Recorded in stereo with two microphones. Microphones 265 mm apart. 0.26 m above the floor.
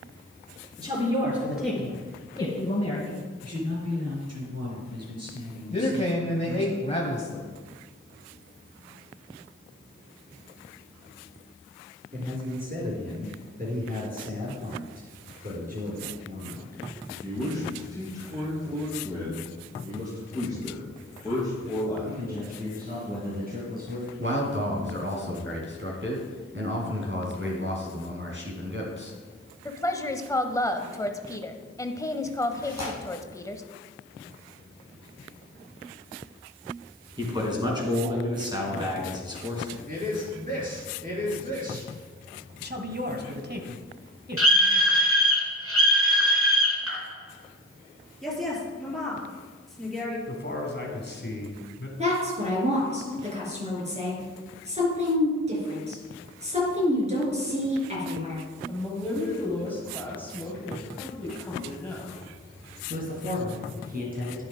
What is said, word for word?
It shall be yours for the taking, if you will marry me. You should not be allowed to drink water that has been snagged. Dinner came, and they ate ravenously. It has been said of him that he had a sad heart, but a joyous mind. He worshipped each one full of bread. He must have pleased them, first or last. Conjecture yourself whether the trip was worth it. Wild dogs are also very destructive, and often cause great losses among our sheep and goats. For pleasure is called love towards Peter, and pain is called hatred towards Peter's. He put as much gold into his saddlebag as his horse did. It is this, it is this. It shall be yours for the taking. If Yes, yes, Mama. Snigeri. So far as I can see. That's what I want, the customer would say. Something different. Something you don't see everywhere. A mellifluous class smoke is probably comforted now. It was the former he intended.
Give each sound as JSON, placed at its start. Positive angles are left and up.
{"t": 0.8, "sound": "a woman speaking", "side_deg": -20, "distance_m": 4.0}
{"t": 3.4, "sound": "a man speaking", "side_deg": -70, "distance_m": 5.0}
{"t": 5.7, "sound": "a man speaking", "side_deg": 25, "distance_m": 1.6}
{"t": 12.1, "sound": "a man speaking", "side_deg": -30, "distance_m": 4.5}
{"t": 17.1, "sound": "a man speaking", "side_deg": -15, "distance_m": 5.5}
{"t": 22.1, "sound": "a man speaking", "side_deg": -35, "distance_m": 2.5}
{"t": 24.2, "sound": "a man speaking", "side_deg": -45, "distance_m": 3.0}
{"t": 29.6, "sound": "a woman speaking", "side_deg": 10, "distance_m": 0.9}
{"t": 32.6, "sound": "tearing paper", "side_deg": -80, "distance_m": 6.0}
{"t": 37.2, "sound": "a man speaking", "side_deg": -15, "distance_m": 3.5}
{"t": 39.9, "sound": "a man speaking", "side_deg": -30, "distance_m": 4.5}
{"t": 42.6, "sound": "a woman speaking", "side_deg": -40, "distance_m": 1.3}
{"t": 44.4, "sound": "a scream", "side_deg": -55, "distance_m": 2.5}
{"t": 48.2, "sound": "a woman speaking", "side_deg": 0, "distance_m": 4.5}
{"t": 50.3, "sound": "a man speaking", "side_deg": 40, "distance_m": 2.5}
{"t": 52.0, "sound": "a woman speaking", "side_deg": -25, "distance_m": 4.5}
{"t": 58.7, "sound": "a woman speaking", "side_deg": 5, "distance_m": 5.0}
{"t": 62.9, "sound": "a man speaking", "side_deg": -35, "distance_m": 3.0}